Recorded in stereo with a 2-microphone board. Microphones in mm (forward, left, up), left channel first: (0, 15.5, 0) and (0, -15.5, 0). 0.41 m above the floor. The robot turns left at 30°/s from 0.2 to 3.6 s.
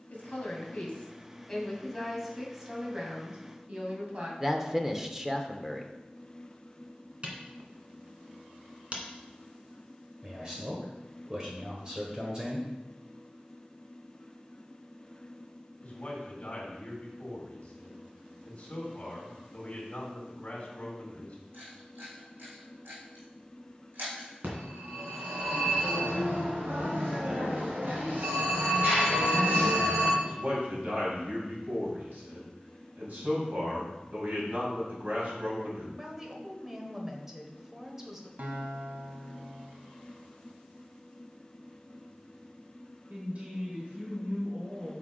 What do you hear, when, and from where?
0.1 s a woman speaking: 55° left, 2.5 m; by 4.3 s 45° right, 2.5 m
4.4 s a man speaking: 15° right (ahead or behind), 0.7 m
7.2 s a camera shutter: 40° right (ahead or behind), 1.6 m
10.2 s a man speaking: 30° right (ahead or behind), 1.4 m
15.8 s a man speaking: 30° left (ahead or behind), 2 m
21.5 s a camera shutter: 80° right, 4 m
24.4 s a phone ringing: 80° right, 2.5 m
30.2 s a man speaking: 65° right (ahead or behind), 3 m
36.0 s a woman speaking: 15° right (ahead or behind), 1.4 m
38.4 s a guitar: 70° right (ahead or behind), 1.2 m
43.1 s a woman speaking: 50° right (ahead or behind), 1.4 m